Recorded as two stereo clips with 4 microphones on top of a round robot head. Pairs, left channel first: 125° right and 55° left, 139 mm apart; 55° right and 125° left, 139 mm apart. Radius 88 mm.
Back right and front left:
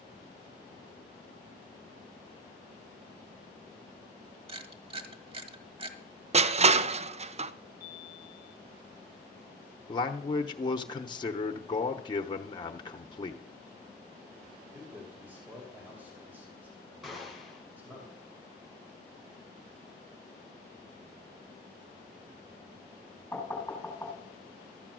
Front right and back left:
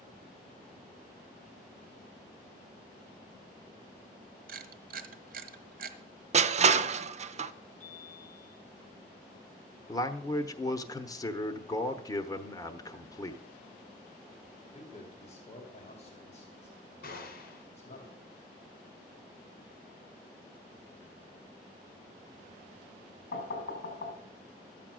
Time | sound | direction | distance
4.5 | a camera shutter | 105° left | 1.2 m
6.3 | crushing | 90° left | 0.5 m
7.8 | a chime | 20° right | 3.5 m
9.9 | a man speaking | 100° right | 1.0 m
14.7 | a man speaking | 20° right | 2.5 m
17.0 | a gunshot | 35° right | 3 m
23.3 | knocking | 40° right | 3.5 m